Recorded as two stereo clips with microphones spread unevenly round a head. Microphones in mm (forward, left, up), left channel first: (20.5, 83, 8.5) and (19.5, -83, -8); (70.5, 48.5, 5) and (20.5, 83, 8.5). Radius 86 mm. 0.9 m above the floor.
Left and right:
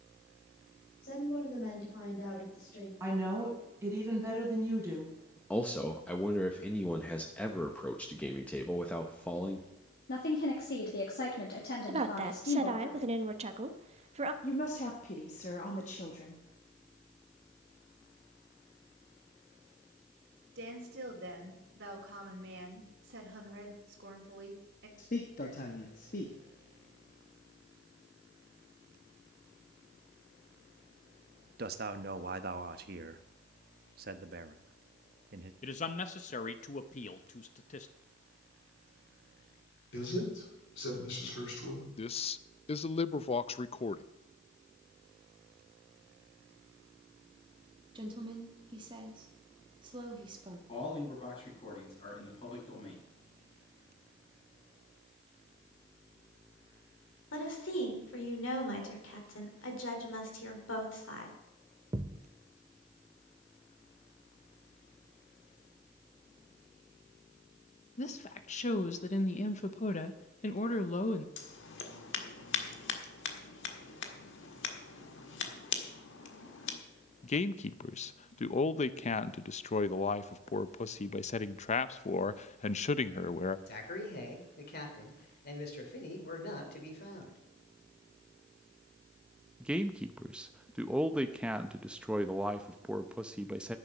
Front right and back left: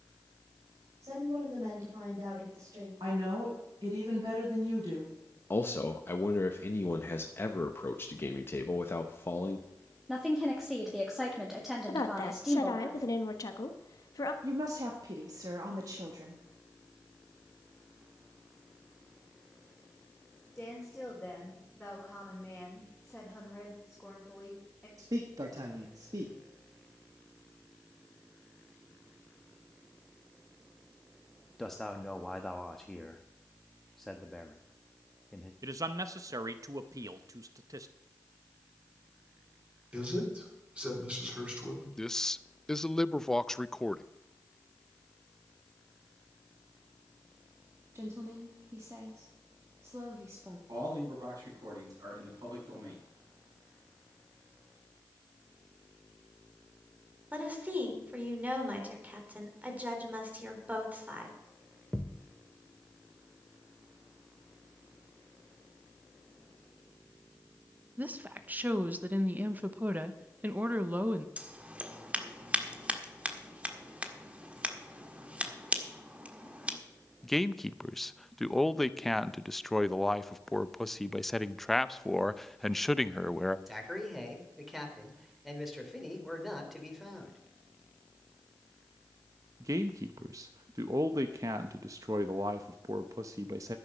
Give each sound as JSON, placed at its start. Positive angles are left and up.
{"t": 1.0, "sound": "a woman speaking", "azimuth_deg": 130, "distance_m": 5.0}
{"t": 3.0, "sound": "a woman speaking", "azimuth_deg": -165, "distance_m": 5.5}
{"t": 5.5, "sound": "a man speaking", "azimuth_deg": 5, "distance_m": 1.0}
{"t": 10.1, "sound": "a woman speaking", "azimuth_deg": 60, "distance_m": 2.0}
{"t": 11.9, "sound": "a woman speaking", "azimuth_deg": -45, "distance_m": 1.1}
{"t": 14.4, "sound": "a woman speaking", "azimuth_deg": 140, "distance_m": 1.4}
{"t": 20.6, "sound": "a woman speaking", "azimuth_deg": -120, "distance_m": 2.5}
{"t": 25.0, "sound": "a man speaking", "azimuth_deg": 135, "distance_m": 1.4}
{"t": 31.6, "sound": "a man speaking", "azimuth_deg": -120, "distance_m": 0.9}
{"t": 35.6, "sound": "a man speaking", "azimuth_deg": 140, "distance_m": 0.7}
{"t": 39.9, "sound": "a man speaking", "azimuth_deg": 80, "distance_m": 7.0}
{"t": 42.0, "sound": "a man speaking", "azimuth_deg": 45, "distance_m": 0.6}
{"t": 48.0, "sound": "a woman speaking", "azimuth_deg": -150, "distance_m": 1.9}
{"t": 50.7, "sound": "a man speaking", "azimuth_deg": 150, "distance_m": 6.5}
{"t": 57.3, "sound": "a woman speaking", "azimuth_deg": 85, "distance_m": 4.0}
{"t": 61.9, "sound": "a thud", "azimuth_deg": -130, "distance_m": 0.6}
{"t": 68.0, "sound": "a woman speaking", "azimuth_deg": 105, "distance_m": 1.0}
{"t": 71.4, "sound": "scissors", "azimuth_deg": 75, "distance_m": 1.6}
{"t": 77.2, "sound": "a man speaking", "azimuth_deg": 50, "distance_m": 0.6}
{"t": 83.7, "sound": "a man speaking", "azimuth_deg": 60, "distance_m": 3.5}
{"t": 89.6, "sound": "a man speaking", "azimuth_deg": -170, "distance_m": 0.5}